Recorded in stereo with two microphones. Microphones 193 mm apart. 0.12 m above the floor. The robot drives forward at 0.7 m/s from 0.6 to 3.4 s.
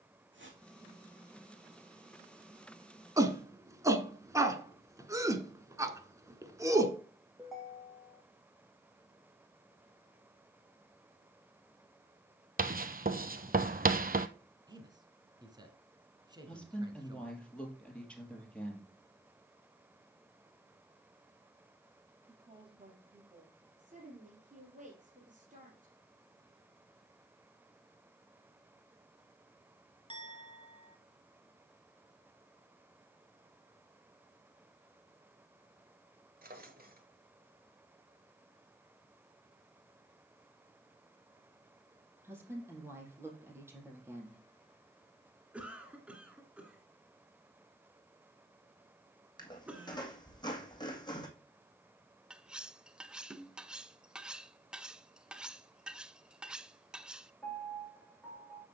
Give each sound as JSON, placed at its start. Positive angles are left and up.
{"t": 0.3, "sound": "a whoosh", "side_deg": -80, "distance_m": 3.5}
{"t": 3.2, "sound": "a shout", "side_deg": -15, "distance_m": 1.1}
{"t": 7.4, "sound": "a ringtone", "side_deg": 0, "distance_m": 3.5}
{"t": 12.6, "sound": "writing", "side_deg": -50, "distance_m": 0.7}
{"t": 14.7, "sound": "a man speaking", "side_deg": -20, "distance_m": 1.5}
{"t": 16.5, "sound": "a woman speaking", "side_deg": 5, "distance_m": 3.0}
{"t": 22.3, "sound": "a woman speaking", "side_deg": -25, "distance_m": 4.0}
{"t": 23.8, "sound": "a woman speaking", "side_deg": -45, "distance_m": 3.5}
{"t": 30.1, "sound": "a clink", "side_deg": 25, "distance_m": 0.8}
{"t": 36.4, "sound": "a drawer", "side_deg": -55, "distance_m": 1.4}
{"t": 42.2, "sound": "a woman speaking", "side_deg": -15, "distance_m": 4.0}
{"t": 45.5, "sound": "a cough", "side_deg": -5, "distance_m": 1.6}
{"t": 49.4, "sound": "a squeak", "side_deg": 20, "distance_m": 2.0}
{"t": 52.3, "sound": "cutlery clinking", "side_deg": -5, "distance_m": 0.6}
{"t": 57.4, "sound": "a piano", "side_deg": 5, "distance_m": 2.0}